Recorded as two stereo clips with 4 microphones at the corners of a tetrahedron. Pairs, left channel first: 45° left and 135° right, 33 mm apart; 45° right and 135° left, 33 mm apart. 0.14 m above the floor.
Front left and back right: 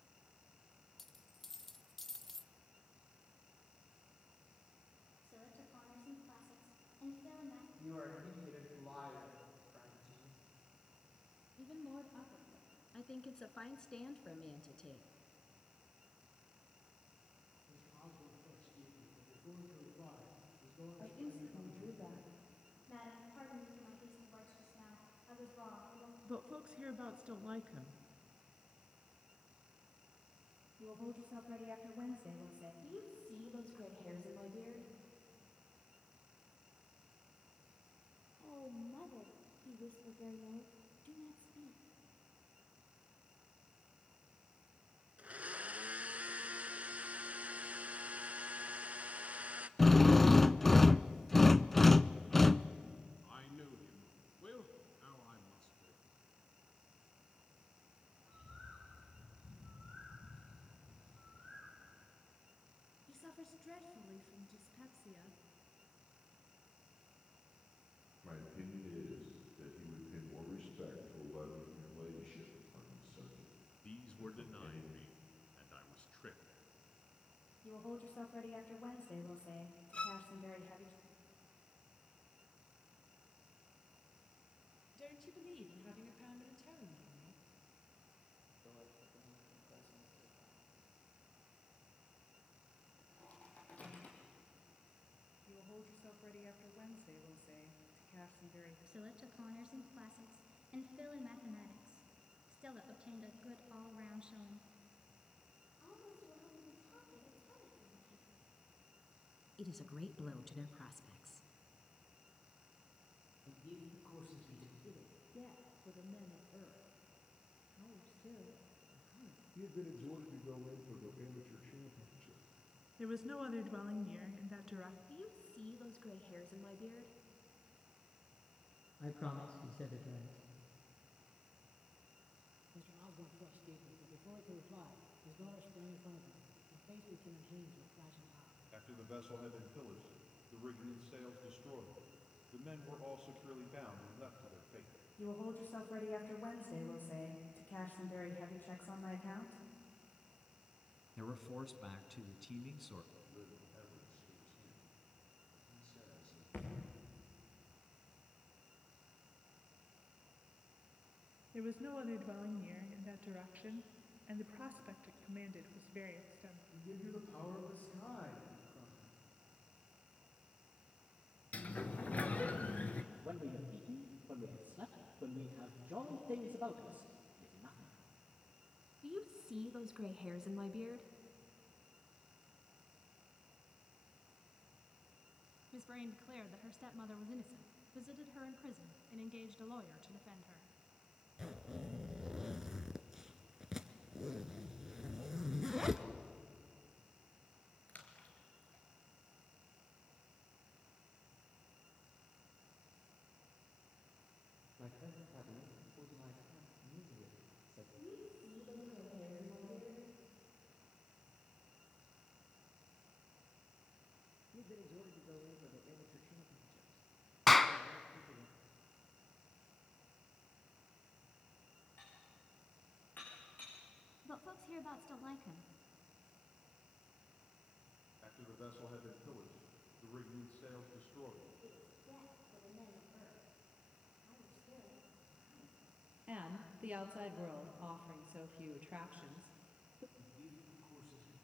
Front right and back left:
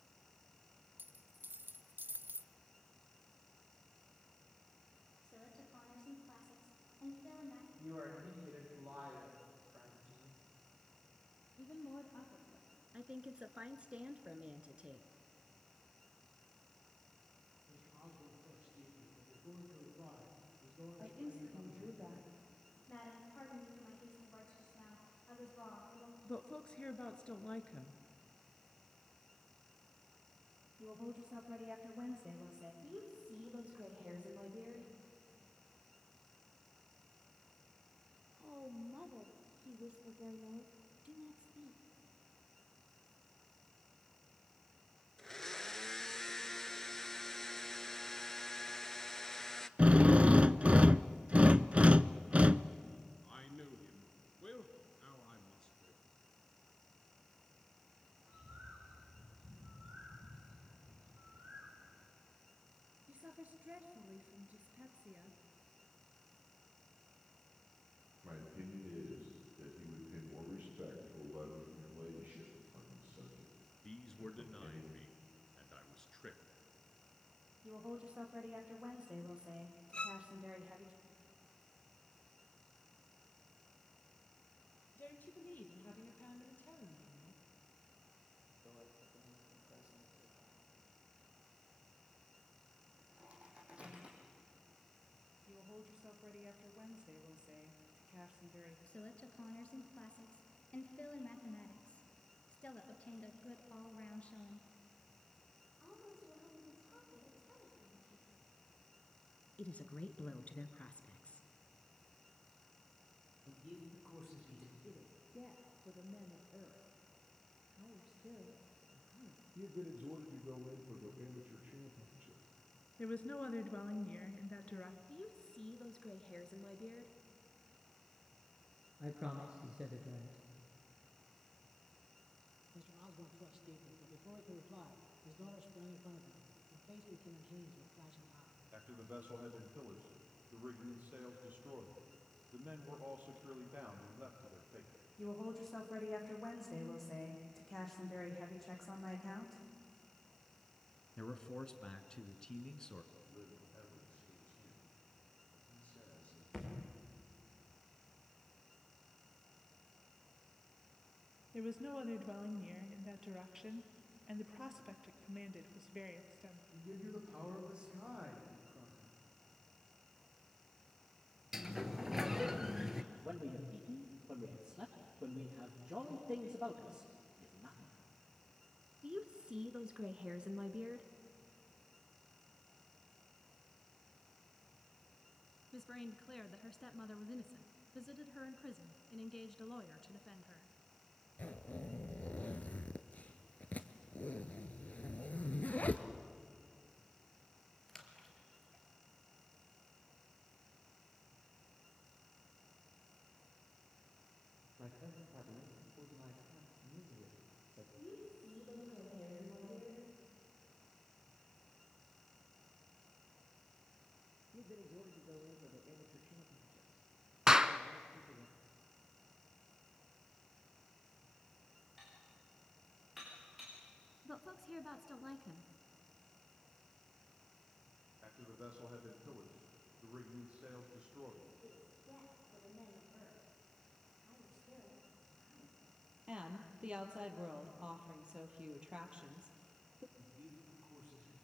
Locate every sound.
1.0 s a dropped coin: 125° left, 0.7 m
5.2 s a woman speaking: 20° left, 7.5 m
7.8 s a man speaking: 125° left, 7.5 m
11.6 s a woman speaking: 30° right, 4 m
12.9 s a woman speaking: 100° left, 1.4 m
17.7 s a man speaking: 85° left, 9 m
21.0 s a woman speaking: 80° left, 7 m
22.9 s a woman speaking: 15° left, 6 m
26.2 s a woman speaking: 95° right, 1.8 m
30.8 s a woman speaking: 165° right, 4 m
32.8 s a woman speaking: 90° left, 6.5 m
38.4 s a woman speaking: 80° left, 3 m
45.2 s a blender: 120° right, 0.7 m
49.8 s a drill: 125° left, 0.5 m
53.2 s a man speaking: 5° left, 1.8 m
58.2 s a bird: 105° left, 7 m
63.1 s a woman speaking: 125° left, 2.5 m
68.2 s a man speaking: 105° left, 8.5 m
73.8 s a man speaking: 15° left, 2.0 m
77.6 s a woman speaking: 80° left, 4 m
79.9 s a violin: straight ahead, 0.6 m
85.0 s a woman speaking: 30° right, 4 m
88.7 s a microwave: 80° left, 5 m
95.5 s a woman speaking: 75° left, 2.5 m
98.9 s a woman speaking: 85° right, 2.5 m
105.8 s a woman speaking: 45° left, 8 m
109.6 s a woman speaking: 35° right, 1.6 m
113.5 s a man speaking: 45° left, 8.5 m
114.8 s a woman speaking: 55° left, 2.5 m
119.5 s a man speaking: 95° left, 3 m
123.0 s a woman speaking: 65° right, 1.9 m
125.1 s a woman speaking: 10° left, 2.0 m
129.0 s a man speaking: 85° left, 2.5 m
132.7 s a man speaking: 160° right, 4 m
138.7 s a man speaking: 155° left, 4.5 m
145.2 s a woman speaking: 40° left, 5 m
151.2 s a man speaking: 50° right, 1.6 m
153.1 s a man speaking: straight ahead, 6 m
156.5 s a thud: 40° left, 6.5 m
161.5 s a woman speaking: 150° right, 2 m
166.7 s a man speaking: 75° left, 6.5 m
171.5 s a sliding door: 60° left, 1.7 m
173.1 s a man speaking: 160° right, 4.5 m
179.0 s a woman speaking: 170° left, 1.2 m
185.7 s a woman speaking: 110° right, 1.1 m
191.4 s a zipper: 60° right, 1.2 m
197.9 s a splash: 30° left, 3 m
204.8 s a man speaking: 115° left, 4 m
208.0 s a woman speaking: straight ahead, 8 m
214.5 s a man speaking: 85° left, 2 m
217.5 s a clap: 120° left, 0.9 m
222.0 s dishes clattering: 50° left, 9 m
224.2 s a woman speaking: 45° left, 1.2 m
228.2 s a man speaking: 80° left, 4.5 m
231.6 s a woman speaking: 35° left, 8.5 m
236.3 s a woman speaking: 170° right, 3 m
240.2 s a man speaking: 120° left, 9 m